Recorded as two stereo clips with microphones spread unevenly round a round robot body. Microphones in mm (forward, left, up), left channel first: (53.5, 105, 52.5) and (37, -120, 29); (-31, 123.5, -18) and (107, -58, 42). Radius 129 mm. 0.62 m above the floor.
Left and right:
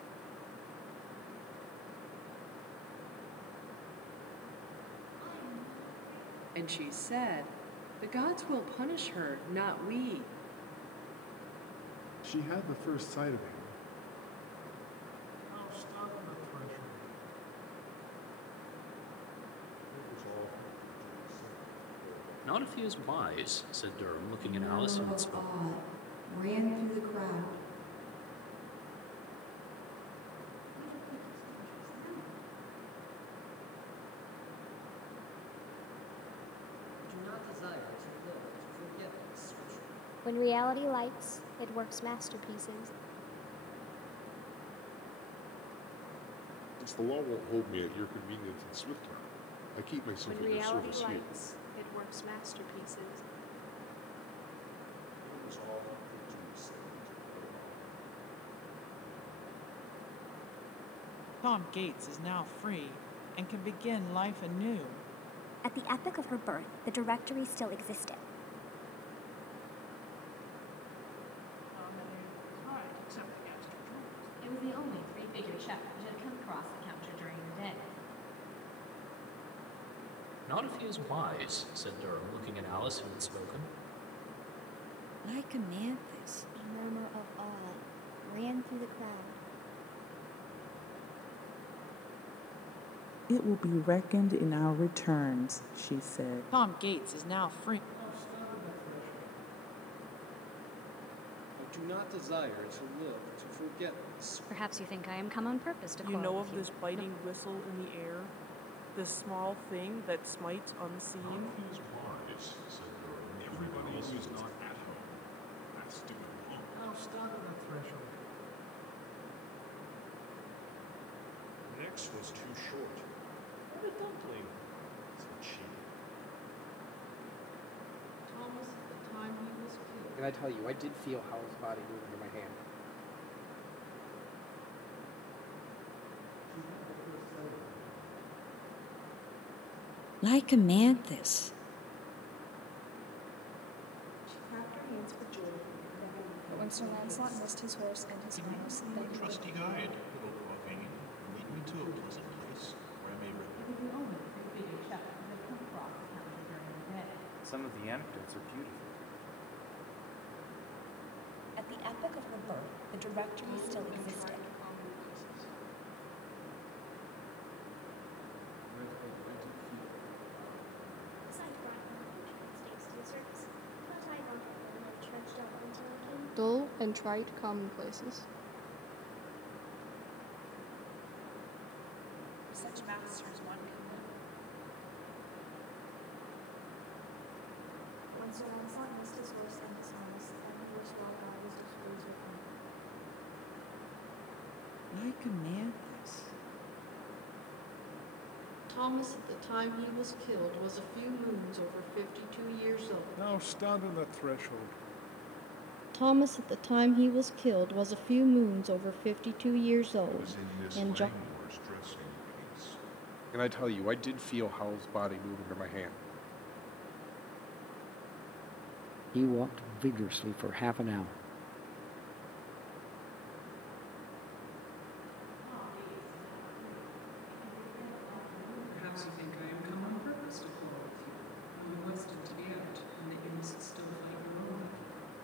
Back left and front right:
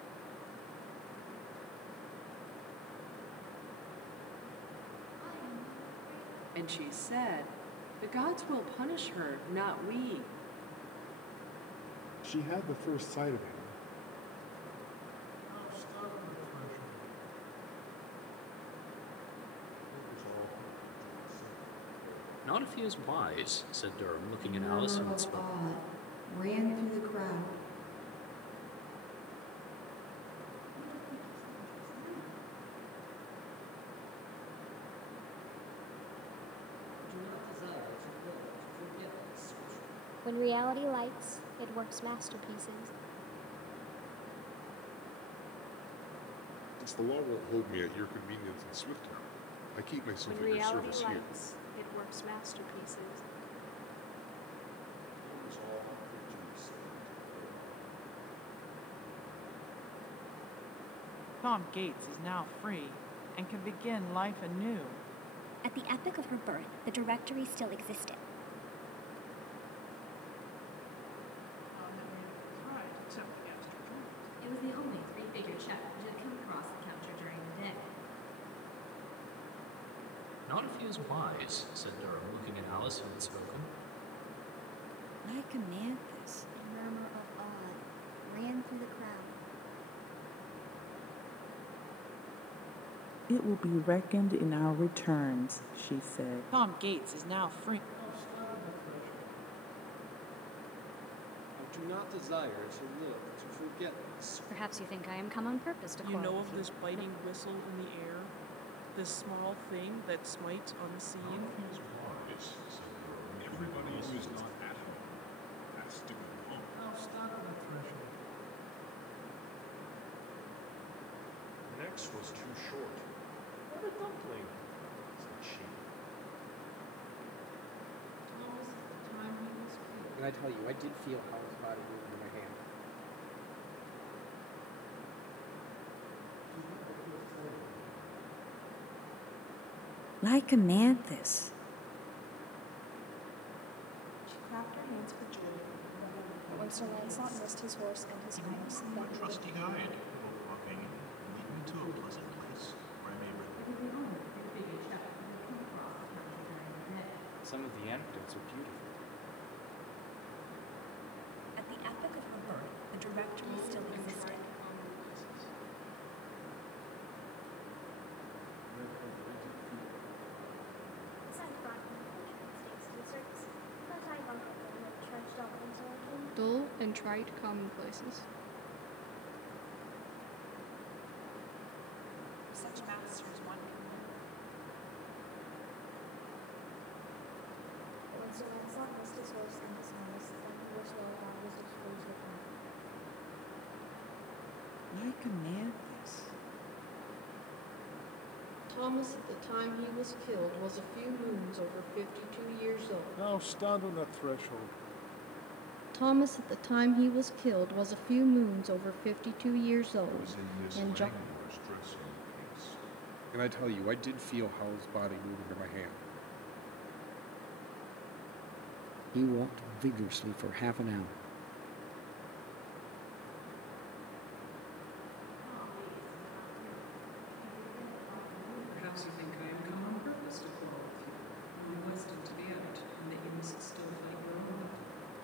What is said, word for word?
And she said, "The gods will punish her, not we." She had the first sight of him. How stubborn a treasure. Not if he is wise, said Durham, looking at Alice and spoke. Ran through the crowd. When reality lights, it works masterpieces. Since the law won't hold me at your convenience in Swifttown, I keep myself at your service here. When reality lights, it works masterpieces. Tom Gates is now free and can begin life anew. At the epoch of her birth, the directory still existed. It was the only three-figure check which had come across the counter during the day. Not if he is wise, said Durham, looking at Alice who had spoken. Lycananthus. A murmur of awe ran through the crowd. It will be reckoned in our returns, she said. Tom Gates is now free. I do not desire to live to forget this. Perhaps you think I am come on purpose to quarrel with you. You know of this biting no. whistle in the air? This small thing that smites unseen? Everybody who is not at home has to go home. I'll stop at the threshold. Next was too short. What a dumpling, said she. Thomas, at the time he was killed. And I tell you, I did feel how his body moved in my hand. Lycananthus. She clapped her hands for joy. But when Sir Lancelot missed his horse and his house, then he trusty guide, little Quapain, lead me to a pleasant place where I may read. Some of the anecdotes are beautiful. At the epoch of her birth, the directory still existed. Dull and trite commonplaces. Such masters one can know. When Sir Lancelot missed his horse and his harness, then the horse rode out his displays with him. Lycananthus. Thomas, at the time he was killed, was a few moons over fifty-two years old. Now stand on the threshold. Thomas, at the time he was killed, was a few moons over fifty-two years old, and John. And I tell you, I did feel how his body moved under my hand. He walked vigorously for half an hour. Perhaps you think I am come on purpose to quarrel with you. You must to be out, and that you must still fight your own life.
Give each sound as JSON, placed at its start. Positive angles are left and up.
{"t": 5.2, "sound": "a woman speaking", "azimuth_deg": -140, "distance_m": 7.5}
{"t": 6.5, "sound": "a woman speaking", "azimuth_deg": -100, "distance_m": 1.7}
{"t": 12.2, "sound": "a man speaking", "azimuth_deg": 90, "distance_m": 1.3}
{"t": 15.5, "sound": "a man speaking", "azimuth_deg": -90, "distance_m": 7.0}
{"t": 19.9, "sound": "a man speaking", "azimuth_deg": 130, "distance_m": 2.5}
{"t": 22.4, "sound": "a man speaking", "azimuth_deg": 120, "distance_m": 1.3}
{"t": 24.4, "sound": "a woman speaking", "azimuth_deg": -160, "distance_m": 6.5}
{"t": 30.7, "sound": "a woman speaking", "azimuth_deg": -120, "distance_m": 4.0}
{"t": 37.0, "sound": "a man speaking", "azimuth_deg": -125, "distance_m": 7.5}
{"t": 40.2, "sound": "a woman speaking", "azimuth_deg": 25, "distance_m": 1.1}
{"t": 46.8, "sound": "a man speaking", "azimuth_deg": 155, "distance_m": 1.3}
{"t": 50.3, "sound": "a woman speaking", "azimuth_deg": 115, "distance_m": 1.6}
{"t": 55.2, "sound": "a man speaking", "azimuth_deg": -125, "distance_m": 6.0}
{"t": 61.4, "sound": "a woman speaking", "azimuth_deg": 100, "distance_m": 0.7}
{"t": 65.6, "sound": "a woman speaking", "azimuth_deg": 5, "distance_m": 1.1}
{"t": 71.7, "sound": "a woman speaking", "azimuth_deg": 115, "distance_m": 5.0}
{"t": 74.4, "sound": "a woman speaking", "azimuth_deg": 170, "distance_m": 5.5}
{"t": 80.5, "sound": "a man speaking", "azimuth_deg": -60, "distance_m": 3.0}
{"t": 85.2, "sound": "a woman speaking", "azimuth_deg": -120, "distance_m": 0.7}
{"t": 86.5, "sound": "a woman speaking", "azimuth_deg": -90, "distance_m": 0.9}
{"t": 93.3, "sound": "a woman speaking", "azimuth_deg": 160, "distance_m": 0.6}
{"t": 96.5, "sound": "a woman speaking", "azimuth_deg": 20, "distance_m": 0.9}
{"t": 97.9, "sound": "a man speaking", "azimuth_deg": -160, "distance_m": 6.5}
{"t": 101.6, "sound": "a man speaking", "azimuth_deg": -105, "distance_m": 1.8}
{"t": 104.5, "sound": "a woman speaking", "azimuth_deg": -165, "distance_m": 0.6}
{"t": 106.0, "sound": "a woman speaking", "azimuth_deg": -25, "distance_m": 0.7}
{"t": 111.2, "sound": "a man speaking", "azimuth_deg": -105, "distance_m": 5.0}
{"t": 113.4, "sound": "a man speaking", "azimuth_deg": 105, "distance_m": 3.0}
{"t": 116.7, "sound": "a man speaking", "azimuth_deg": -85, "distance_m": 5.5}
{"t": 121.7, "sound": "a man speaking", "azimuth_deg": -145, "distance_m": 3.0}
{"t": 128.3, "sound": "a woman speaking", "azimuth_deg": -105, "distance_m": 7.0}
{"t": 130.2, "sound": "a man speaking", "azimuth_deg": -5, "distance_m": 1.5}
{"t": 136.5, "sound": "a man speaking", "azimuth_deg": -125, "distance_m": 8.5}
{"t": 140.2, "sound": "a woman speaking", "azimuth_deg": 125, "distance_m": 0.6}
{"t": 144.3, "sound": "a woman speaking", "azimuth_deg": 135, "distance_m": 3.5}
{"t": 146.5, "sound": "a woman speaking", "azimuth_deg": -115, "distance_m": 1.4}
{"t": 148.3, "sound": "a man speaking", "azimuth_deg": -50, "distance_m": 5.5}
{"t": 153.6, "sound": "a woman speaking", "azimuth_deg": 170, "distance_m": 4.0}
{"t": 157.4, "sound": "a man speaking", "azimuth_deg": 170, "distance_m": 1.5}
{"t": 161.6, "sound": "a woman speaking", "azimuth_deg": -35, "distance_m": 3.5}
{"t": 163.4, "sound": "a woman speaking", "azimuth_deg": 100, "distance_m": 4.5}
{"t": 168.7, "sound": "a man speaking", "azimuth_deg": -135, "distance_m": 6.5}
{"t": 171.3, "sound": "a woman speaking", "azimuth_deg": -155, "distance_m": 3.0}
{"t": 176.4, "sound": "a woman speaking", "azimuth_deg": -55, "distance_m": 0.7}
{"t": 182.5, "sound": "a woman speaking", "azimuth_deg": -50, "distance_m": 5.5}
{"t": 188.1, "sound": "a woman speaking", "azimuth_deg": -110, "distance_m": 2.0}
{"t": 194.9, "sound": "a woman speaking", "azimuth_deg": 135, "distance_m": 0.9}
{"t": 198.7, "sound": "a woman speaking", "azimuth_deg": -115, "distance_m": 2.0}
{"t": 203.2, "sound": "a man speaking", "azimuth_deg": 105, "distance_m": 0.8}
{"t": 205.9, "sound": "a woman speaking", "azimuth_deg": -95, "distance_m": 0.6}
{"t": 210.1, "sound": "a man speaking", "azimuth_deg": -85, "distance_m": 5.0}
{"t": 213.3, "sound": "a man speaking", "azimuth_deg": -5, "distance_m": 0.8}
{"t": 219.1, "sound": "a man speaking", "azimuth_deg": -25, "distance_m": 0.6}
{"t": 225.4, "sound": "a woman speaking", "azimuth_deg": -145, "distance_m": 10.0}
{"t": 228.7, "sound": "a woman speaking", "azimuth_deg": 125, "distance_m": 10.0}